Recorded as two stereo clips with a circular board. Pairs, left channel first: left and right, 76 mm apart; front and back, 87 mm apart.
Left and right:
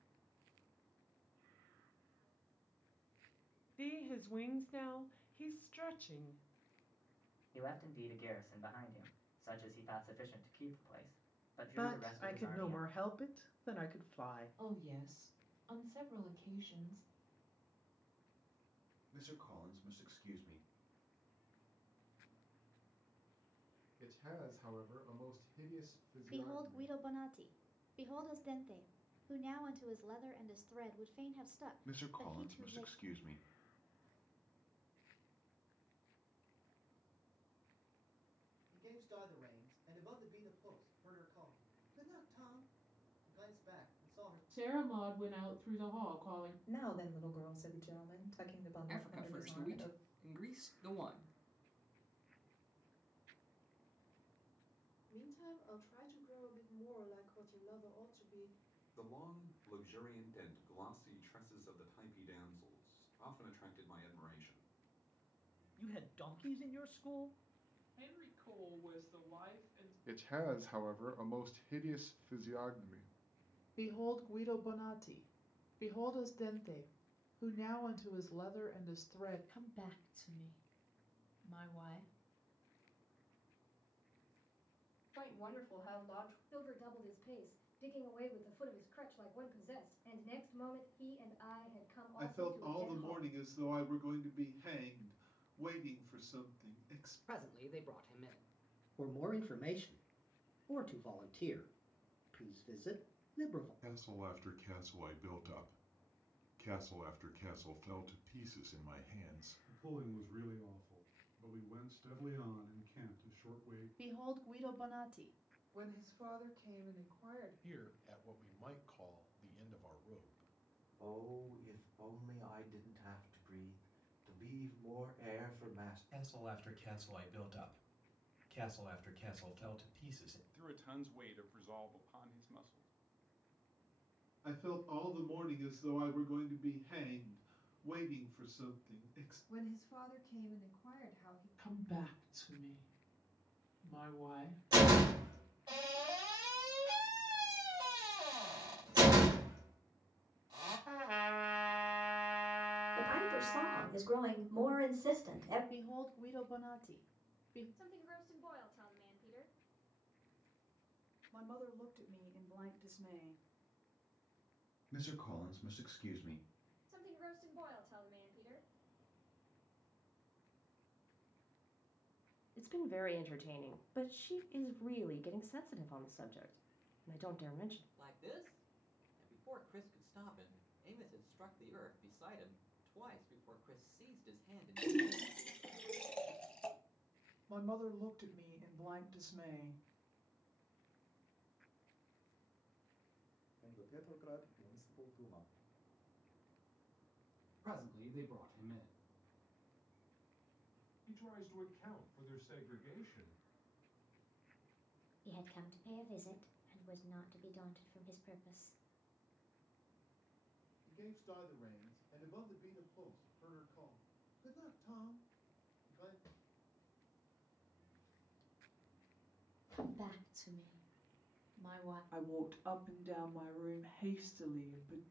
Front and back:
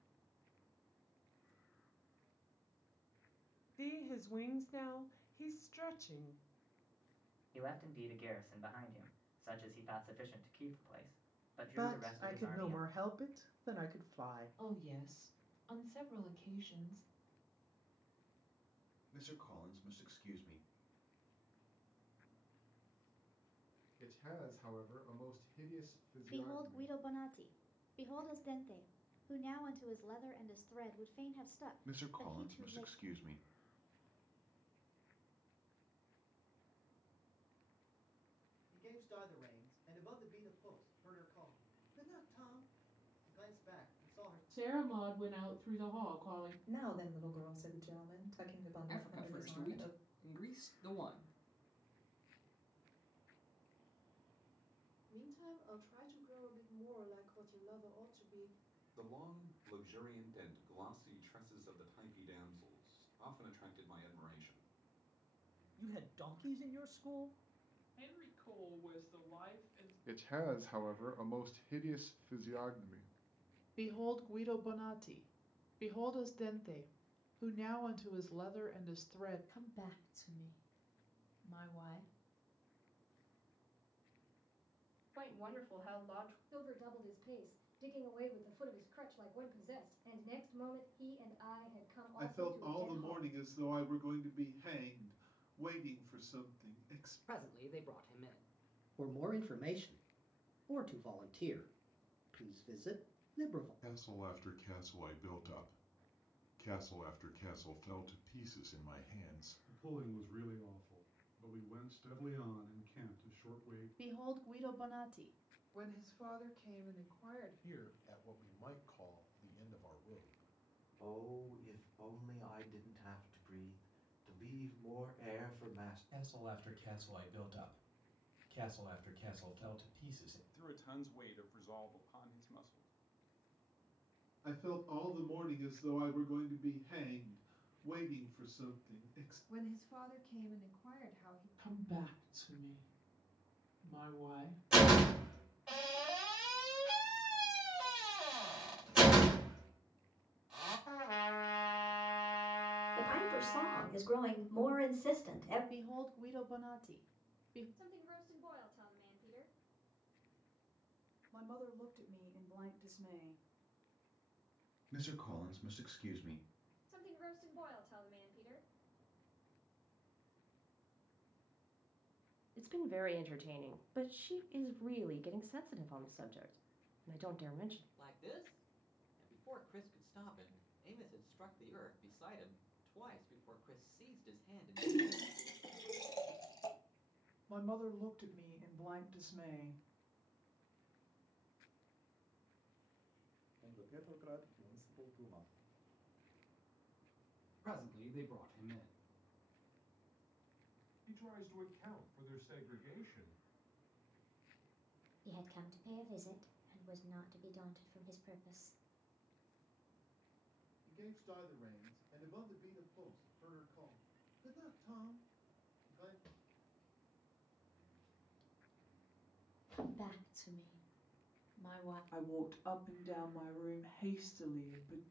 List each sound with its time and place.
3.8 s a woman speaking: 35° left, 0.6 m
7.5 s a man speaking: 105° left, 1.9 m
11.8 s a woman speaking: 160° left, 0.7 m
14.6 s a woman speaking: 85° right, 2.5 m
19.1 s a man speaking: 80° right, 2.5 m
24.0 s a man speaking: 75° right, 3 m
26.3 s a woman speaking: 40° right, 0.6 m
31.9 s a man speaking: 135° left, 0.6 m
38.7 s a man speaking: 70° right, 3 m
44.5 s a woman speaking: 145° right, 1.3 m
46.7 s a woman speaking: 130° left, 2.5 m
48.9 s a man speaking: 20° right, 0.9 m
55.1 s a woman speaking: 135° left, 1.9 m
58.9 s a man speaking: 145° left, 1.8 m
65.8 s a man speaking: 155° left, 0.6 m
68.0 s a woman speaking: 65° right, 1.5 m
70.1 s a man speaking: 130° right, 0.6 m
73.8 s a woman speaking: 80° left, 0.7 m
79.5 s a woman speaking: 30° left, 0.7 m
85.2 s a woman speaking: 105° left, 2.5 m
86.5 s a woman speaking: 150° left, 2.0 m
92.2 s a man speaking: 130° right, 1.3 m
97.3 s a man speaking: 35° left, 0.6 m
99.0 s a man speaking: 120° left, 0.7 m
103.8 s a man speaking: 45° right, 1.0 m
109.7 s a man speaking: 110° right, 3 m
114.0 s a woman speaking: 130° right, 0.8 m
115.7 s a woman speaking: 90° right, 2.5 m
117.6 s a man speaking: 10° left, 0.7 m
121.0 s a man speaking: 95° right, 1.4 m
126.1 s a man speaking: 170° right, 1.5 m
130.5 s a man speaking: 25° right, 0.7 m
134.4 s a man speaking: 135° right, 1.3 m
139.5 s a woman speaking: 75° left, 1.2 m
141.6 s a woman speaking: straight behind, 1.6 m
144.7 s a door slam: 100° right, 2.5 m
150.9 s a trumpet: 30° right, 0.9 m
153.0 s a woman speaking: 75° right, 3 m
155.7 s a woman speaking: 105° left, 0.7 m
157.8 s a woman speaking: 175° left, 1.2 m
161.3 s a woman speaking: 135° right, 1.0 m
164.9 s a man speaking: 95° left, 2.5 m
166.9 s a woman speaking: 105° right, 3.5 m
172.6 s a woman speaking: 125° left, 0.6 m
178.0 s a man speaking: 80° right, 1.0 m
184.8 s a splash: 20° left, 0.7 m
187.5 s a woman speaking: 105° right, 1.6 m
193.6 s a man speaking: 125° left, 1.0 m
197.6 s a man speaking: 105° right, 3 m
201.1 s a man speaking: 130° left, 2.5 m
205.2 s a woman speaking: 145° left, 1.0 m
210.8 s a man speaking: 130° left, 2.5 m
216.2 s a whoosh: 80° left, 0.9 m
219.7 s a woman speaking: 60° right, 1.3 m
222.1 s a woman speaking: 45° right, 1.4 m